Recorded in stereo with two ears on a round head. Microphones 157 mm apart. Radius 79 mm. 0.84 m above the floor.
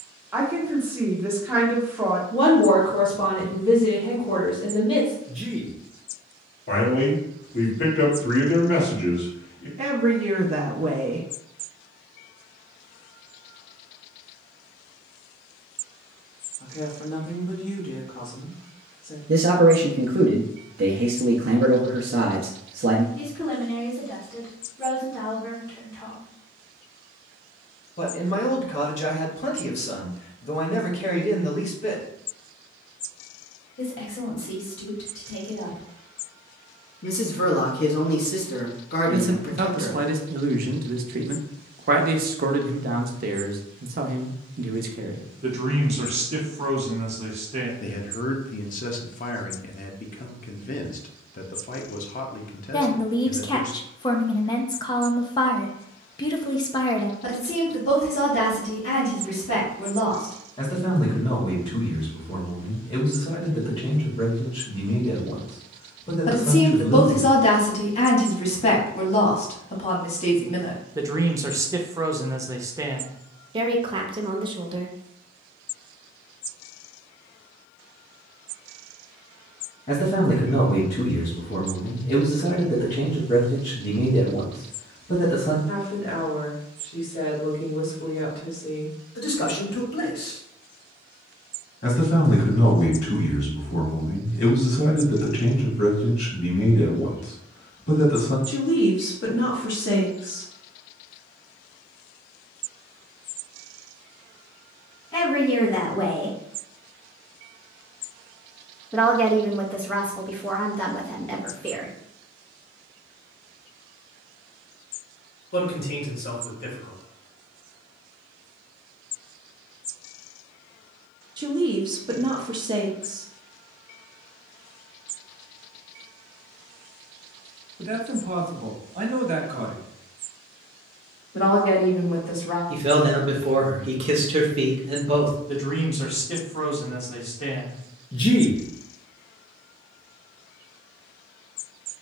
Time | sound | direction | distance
0.3 | a woman speaking | 10° right (ahead or behind) | 1.1 m
2.3 | a woman speaking | 25° left (ahead or behind) | 1.1 m
5.3 | a man speaking | centre (ahead or behind) | 0.7 m
6.7 | a man speaking | 65° left (ahead or behind) | 1.9 m
9.8 | a woman speaking | 35° right (ahead or behind) | 0.6 m
16.6 | a woman speaking | 45° left (ahead or behind) | 1.0 m
19.3 | a man speaking | 55° right (ahead or behind) | 0.5 m
23.1 | a woman speaking | 15° left (ahead or behind) | 0.9 m
28.0 | a man speaking | 40° left (ahead or behind) | 1.1 m
33.8 | a woman speaking | 65° left (ahead or behind) | 1.8 m
37.0 | a man speaking | 60° left (ahead or behind) | 1.0 m
39.1 | a man speaking | 50° right (ahead or behind) | 0.6 m
45.4 | a man speaking | 35° right (ahead or behind) | 1.2 m
47.8 | a man speaking | 45° left (ahead or behind) | 0.6 m
52.7 | a woman speaking | 20° left (ahead or behind) | 0.5 m
57.2 | a woman speaking | 45° left (ahead or behind) | 1.4 m
60.6 | a man speaking | 30° left (ahead or behind) | 1.3 m
66.3 | a woman speaking | 35° left (ahead or behind) | 1.0 m
71.0 | a man speaking | 20° right (ahead or behind) | 0.5 m
73.5 | a woman speaking | 25° right (ahead or behind) | 0.7 m
79.9 | a man speaking | 40° left (ahead or behind) | 1.2 m
85.7 | a woman speaking | 60° left (ahead or behind) | 1.8 m
89.2 | a man speaking | 60° left (ahead or behind) | 1.5 m
91.8 | a man speaking | 60° left (ahead or behind) | 1.7 m
98.5 | a woman speaking | 65° left (ahead or behind) | 1.3 m
105.1 | a woman speaking | 20° left (ahead or behind) | 0.9 m
108.9 | a woman speaking | 10° left (ahead or behind) | 1.0 m
115.5 | a man speaking | 55° left (ahead or behind) | 1.4 m
121.4 | a woman speaking | 25° right (ahead or behind) | 0.7 m
127.8 | a man speaking | 40° right (ahead or behind) | 0.9 m
131.3 | a woman speaking | 80° left | 1.9 m
132.7 | a man speaking | 35° right (ahead or behind) | 0.8 m
135.5 | a man speaking | 35° left (ahead or behind) | 1.3 m
138.1 | a man speaking | 25° left (ahead or behind) | 0.8 m